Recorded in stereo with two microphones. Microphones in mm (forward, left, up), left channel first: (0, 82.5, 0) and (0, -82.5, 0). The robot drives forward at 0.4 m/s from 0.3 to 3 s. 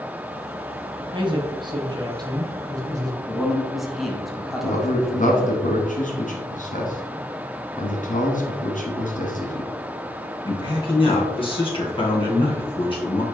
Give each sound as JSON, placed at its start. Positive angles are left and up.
{"t": 1.1, "sound": "a man speaking", "side_deg": -30, "distance_m": 1.3}
{"t": 3.3, "sound": "a man speaking", "side_deg": 0, "distance_m": 1.4}
{"t": 4.6, "sound": "a man speaking", "side_deg": 50, "distance_m": 1.6}
{"t": 10.4, "sound": "a man speaking", "side_deg": 30, "distance_m": 2.0}